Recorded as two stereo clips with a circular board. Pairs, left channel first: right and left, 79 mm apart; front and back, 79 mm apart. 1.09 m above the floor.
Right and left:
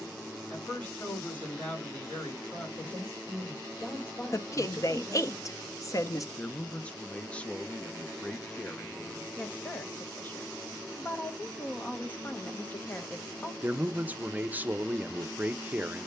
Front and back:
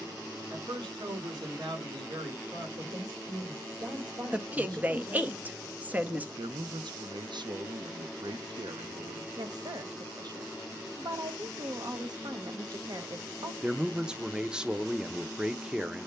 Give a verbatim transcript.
The pig they ate, said Mister The river flowed slowly and with great care. Yes, sir, said Fisher. But I think you will always find that Mister Carrot is also... Their movements were made slowly and with great care.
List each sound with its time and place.
0.5 s a man speaking: 160° right, 3.5 m
2.8 s a woman speaking: 155° right, 3.5 m
4.3 s a woman speaking: 115° right, 0.8 m
6.4 s a man speaking: 165° right, 0.7 m
9.4 s a woman speaking: 155° right, 1.0 m
13.6 s a man speaking: 115° left, 0.6 m